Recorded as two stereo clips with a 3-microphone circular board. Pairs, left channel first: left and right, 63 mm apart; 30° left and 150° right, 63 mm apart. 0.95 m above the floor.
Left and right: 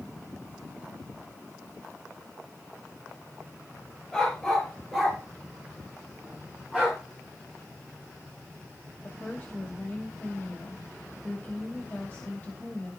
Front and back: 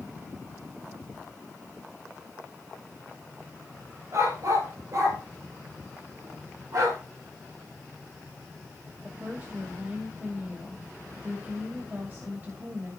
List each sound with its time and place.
4.1 s a dog barking: straight behind, 5 m; by 7.0 s 170° right, 8.5 m
9.0 s a woman speaking: 155° left, 2.5 m